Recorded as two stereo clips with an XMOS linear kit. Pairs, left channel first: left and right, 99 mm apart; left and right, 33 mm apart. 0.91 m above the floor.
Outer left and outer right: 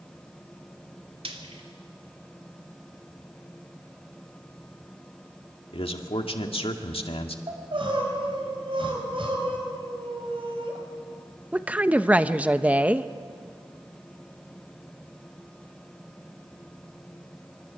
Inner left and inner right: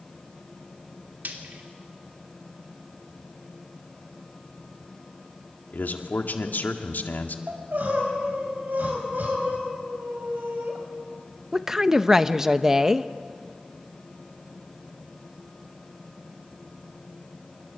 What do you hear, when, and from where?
1.2 s frying: 70° right (ahead or behind), 2.5 m
5.7 s a man speaking: 70° left (ahead or behind), 2 m
7.5 s crying: 60° right (ahead or behind), 5 m
11.5 s a woman speaking: 15° right (ahead or behind), 0.8 m